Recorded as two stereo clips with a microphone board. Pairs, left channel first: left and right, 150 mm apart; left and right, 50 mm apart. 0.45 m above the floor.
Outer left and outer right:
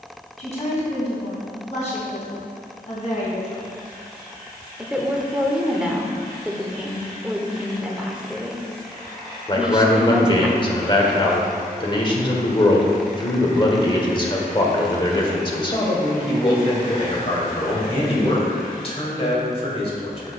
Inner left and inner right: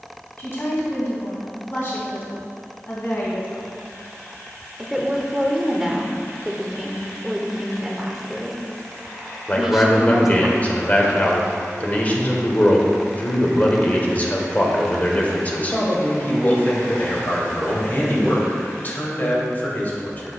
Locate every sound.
0.4 s a woman speaking: 45° left (ahead or behind), 3 m
4.8 s a woman speaking: 5° right (ahead or behind), 1.2 m
9.5 s a man speaking: 30° left (ahead or behind), 1.5 m
15.7 s a man speaking: 35° left (ahead or behind), 2.5 m